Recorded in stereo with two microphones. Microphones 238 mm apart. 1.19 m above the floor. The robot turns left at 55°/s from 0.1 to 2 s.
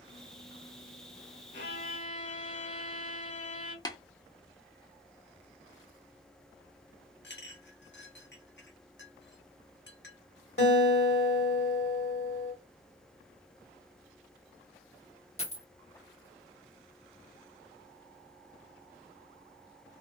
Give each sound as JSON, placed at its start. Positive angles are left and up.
{"t": 1.5, "sound": "a violin", "side_deg": 55, "distance_m": 1.7}
{"t": 3.9, "sound": "tapping", "side_deg": 15, "distance_m": 0.5}
{"t": 7.2, "sound": "a clink", "side_deg": 50, "distance_m": 0.8}
{"t": 10.6, "sound": "a guitar", "side_deg": 55, "distance_m": 1.3}
{"t": 15.4, "sound": "a dropped coin", "side_deg": 25, "distance_m": 0.8}